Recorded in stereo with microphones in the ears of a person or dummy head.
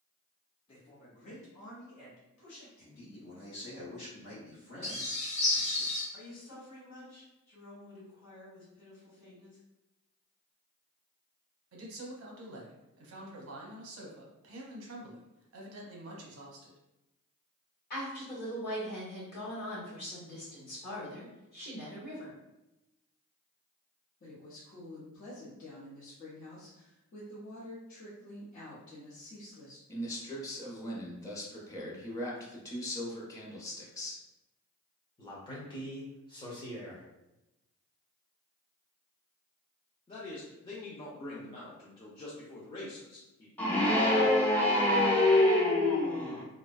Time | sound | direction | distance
0.7 | a man speaking | 25° left (ahead or behind) | 0.5 m
2.8 | a man speaking | 65° left (ahead or behind) | 1.2 m
4.8 | a bird | 45° left (ahead or behind) | 1.4 m
6.1 | a woman speaking | 85° left | 1.8 m
11.7 | a man speaking | 80° right | 0.7 m
17.9 | a woman speaking | 50° left (ahead or behind) | 1.2 m
24.2 | a woman speaking | 50° left (ahead or behind) | 0.7 m
29.9 | a man speaking | 20° left (ahead or behind) | 0.7 m
35.2 | a man speaking | 20° left (ahead or behind) | 0.6 m
40.1 | a man speaking | 25° left (ahead or behind) | 0.6 m
43.6 | a scream | 10° left (ahead or behind) | 0.7 m